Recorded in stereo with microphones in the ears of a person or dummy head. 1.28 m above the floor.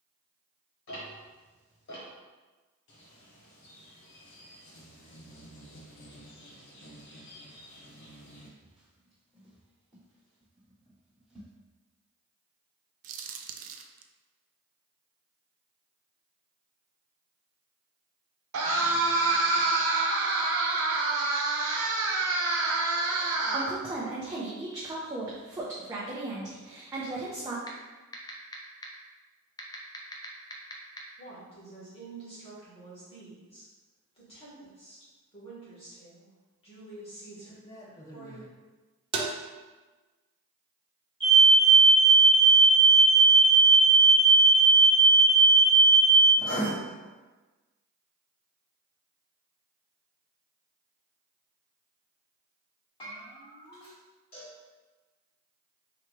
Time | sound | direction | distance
0.9 | ticking | 65° left (ahead or behind) | 1.5 m
2.9 | a bird | 55° left (ahead or behind) | 0.7 m
8.6 | footsteps | 5° left (ahead or behind) | 1.4 m
13.0 | a crack | 45° right (ahead or behind) | 0.5 m
18.5 | a scream | 70° right (ahead or behind) | 1.1 m
23.5 | a woman speaking | 20° right (ahead or behind) | 0.6 m
27.7 | typing on a keyboard | 20° left (ahead or behind) | 0.5 m
31.2 | a woman speaking | 30° left (ahead or behind) | 1.6 m
37.4 | a man speaking | 20° left (ahead or behind) | 1.2 m
39.1 | tapping | 30° right (ahead or behind) | 0.6 m
41.2 | a fire alarm | 5° left (ahead or behind) | 1.2 m
46.4 | writing | 50° left (ahead or behind) | 1.7 m
53.0 | a bell | 30° left (ahead or behind) | 1.6 m
54.3 | a cowbell | 45° left (ahead or behind) | 2.0 m